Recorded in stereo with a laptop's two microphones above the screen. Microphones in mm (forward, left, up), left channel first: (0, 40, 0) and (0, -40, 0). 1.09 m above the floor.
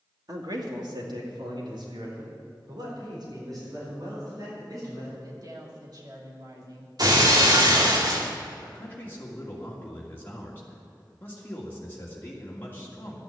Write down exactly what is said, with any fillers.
"I'm grateful," said Dick, falling into the spirit. "But what pains me, Missus Leffenwell, is the fact that Mister Leff—" "Sit down," said Jeremy, rising. A country so little opulent as ours must feel this necessity in a much stronger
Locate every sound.
0.3 s a man speaking: 55° right (ahead or behind), 2.5 m; by 5.1 s 45° right (ahead or behind), 7 m
5.2 s a woman speaking: 55° right (ahead or behind), 2.5 m
7.0 s breaking glass: 60° right (ahead or behind), 1.7 m
8.6 s a man speaking: 25° left (ahead or behind), 2.5 m